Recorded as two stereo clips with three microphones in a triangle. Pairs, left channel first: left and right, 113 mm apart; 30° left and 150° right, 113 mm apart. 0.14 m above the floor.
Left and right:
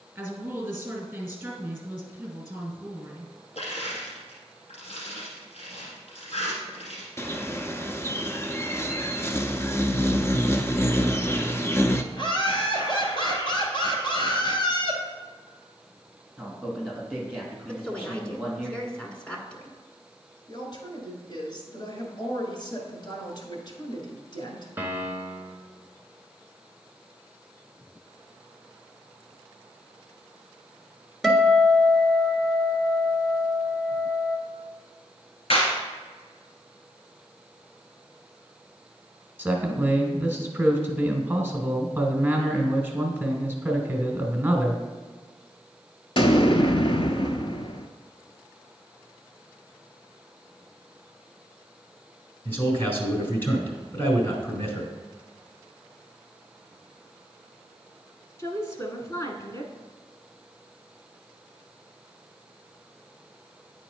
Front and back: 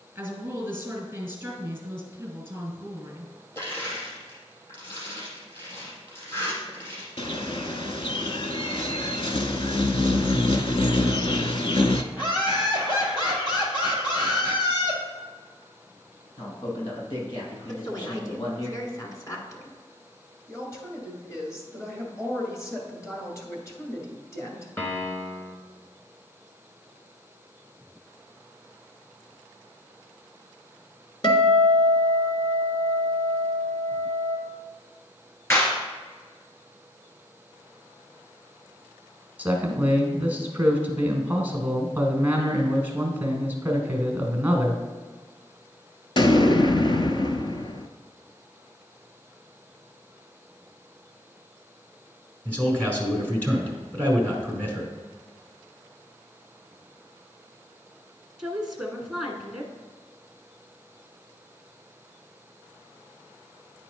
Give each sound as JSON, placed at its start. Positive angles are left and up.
{"t": 0.1, "sound": "a woman speaking", "azimuth_deg": -120, "distance_m": 1.7}
{"t": 3.5, "sound": "crushing", "azimuth_deg": 90, "distance_m": 3.0}
{"t": 7.2, "sound": "a bird", "azimuth_deg": 35, "distance_m": 0.6}
{"t": 12.1, "sound": "laughter", "azimuth_deg": 60, "distance_m": 2.5}
{"t": 16.4, "sound": "a man speaking", "azimuth_deg": -10, "distance_m": 3.0}
{"t": 17.7, "sound": "a woman speaking", "azimuth_deg": 20, "distance_m": 1.4}
{"t": 20.5, "sound": "a woman speaking", "azimuth_deg": 80, "distance_m": 1.9}
{"t": 24.8, "sound": "a piano", "azimuth_deg": -30, "distance_m": 0.9}
{"t": 31.2, "sound": "a guitar", "azimuth_deg": 0, "distance_m": 1.2}
{"t": 35.5, "sound": "a clap", "azimuth_deg": 90, "distance_m": 2.5}
{"t": 39.4, "sound": "a man speaking", "azimuth_deg": -110, "distance_m": 1.1}
{"t": 46.2, "sound": "an explosion", "azimuth_deg": 65, "distance_m": 0.5}
{"t": 52.5, "sound": "a man speaking", "azimuth_deg": 80, "distance_m": 1.6}
{"t": 58.4, "sound": "a woman speaking", "azimuth_deg": 120, "distance_m": 1.5}